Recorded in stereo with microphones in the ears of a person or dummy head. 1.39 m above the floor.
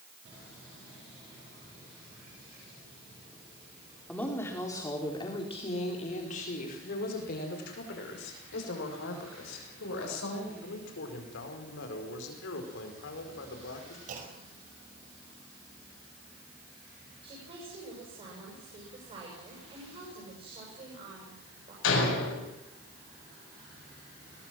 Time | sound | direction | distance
4.1 | a woman speaking | 10° left (ahead or behind) | 4.5 m
10.6 | a man speaking | 60° left (ahead or behind) | 4.5 m
14.1 | a clunk | 45° right (ahead or behind) | 5.5 m
17.2 | a woman speaking | 30° right (ahead or behind) | 7.5 m
21.8 | a door slam | 80° left | 7 m